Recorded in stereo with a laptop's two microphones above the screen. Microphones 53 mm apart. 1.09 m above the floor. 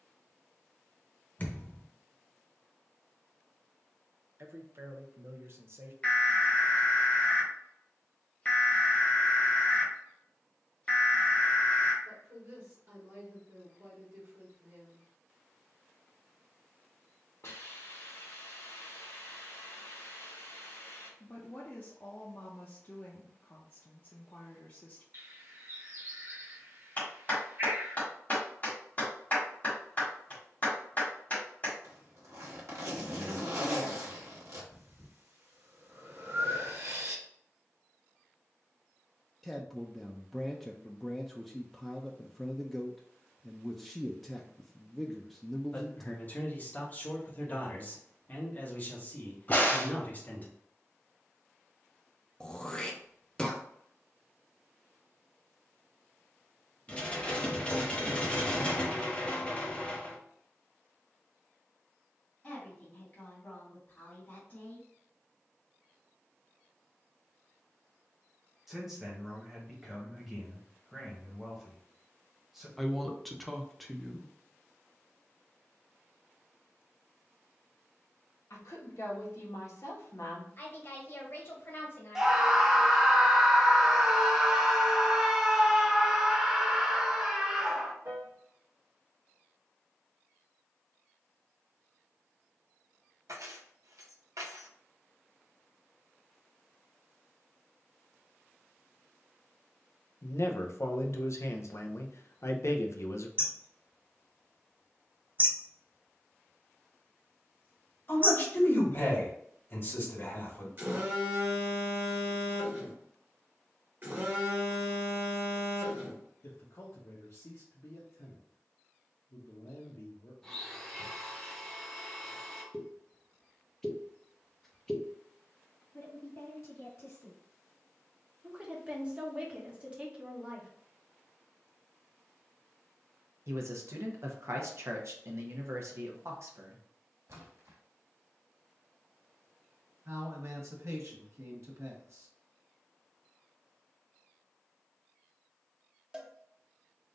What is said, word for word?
Every fairly familiar sensation. But for this, I might have been quite a different man. But what is all Mama's doing, Constance? Inquired her sister. Tad pulled down branch after branch, which he piled up in front of the goat, and which she attacked with vigorous nibbles. But her maternity stopped short with her daughters, and, as we shall see, did not extend to... Everything had gone wrong with Polly that day. Since then, Rhoda had become again grand and wealthy. So I want to talk to you. I couldn't go with you myself, Mum. I think I hear Rachel pronouncing our... Never fall into his hands, Langley. I beg of you as a... How much do you pay? Insisted a halfling. If the cultivator ceased to be a tenant, would the land be worth... But it would be better to get to sleep. Who could have been so wicked as to take your life? He was a student of Christ Church in the University of Oxford. How emancipation came to pass.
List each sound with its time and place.
1.4 s a thud: 35° left (ahead or behind), 0.9 m
4.4 s a man speaking: 50° right (ahead or behind), 0.7 m
6.0 s an alarm: 25° left (ahead or behind), 0.9 m
12.1 s a woman speaking: 55° right (ahead or behind), 1.4 m
17.4 s a hiss: 70° left (ahead or behind), 1.3 m
21.2 s a woman speaking: 40° left (ahead or behind), 0.8 m
25.1 s a bird: 50° right (ahead or behind), 1.1 m
27.0 s a clap: 35° left (ahead or behind), 1.6 m
31.8 s a zipper: 70° right (ahead or behind), 1.2 m
34.7 s breathing: 60° right (ahead or behind), 1.0 m
39.4 s a man speaking: centre (ahead or behind), 0.5 m
45.7 s a man speaking: 35° left (ahead or behind), 1.1 m
49.5 s a crack: 35° left (ahead or behind), 1.2 m
52.4 s throat clearing: 20° left (ahead or behind), 0.5 m
56.9 s dishes clattering: 25° left (ahead or behind), 0.9 m
62.4 s a woman speaking: 35° left (ahead or behind), 1.7 m
68.7 s a man speaking: 5° right (ahead or behind), 1.3 m
72.8 s a woman speaking: 5° left (ahead or behind), 0.5 m
78.5 s a woman speaking: 75° left (ahead or behind), 1.5 m
80.6 s a woman speaking: 45° left (ahead or behind), 1.3 m
82.2 s a scream: 5° right (ahead or behind), 0.7 m
88.0 s a piano: 60° right (ahead or behind), 1.0 m
93.3 s keys jangling: 80° right, 0.6 m
100.2 s a man speaking: 65° left (ahead or behind), 0.6 m
103.4 s hammering: 45° right (ahead or behind), 1.6 m
108.1 s a man speaking: 50° left (ahead or behind), 2 m
110.8 s a phone buzzing: 40° right (ahead or behind), 1.3 m
116.4 s a man speaking: 60° left (ahead or behind), 0.9 m
120.4 s a blender: 10° left (ahead or behind), 1.0 m
122.7 s a pop: 10° left (ahead or behind), 0.7 m
125.9 s a woman speaking: 70° left (ahead or behind), 2.0 m
128.4 s a woman speaking: 20° right (ahead or behind), 0.8 m
133.5 s a man speaking: 60° right (ahead or behind), 0.9 m
137.3 s a splash: 70° right (ahead or behind), 1.2 m
140.1 s a man speaking: 65° right (ahead or behind), 1.4 m
146.1 s a cowbell: 20° right (ahead or behind), 0.7 m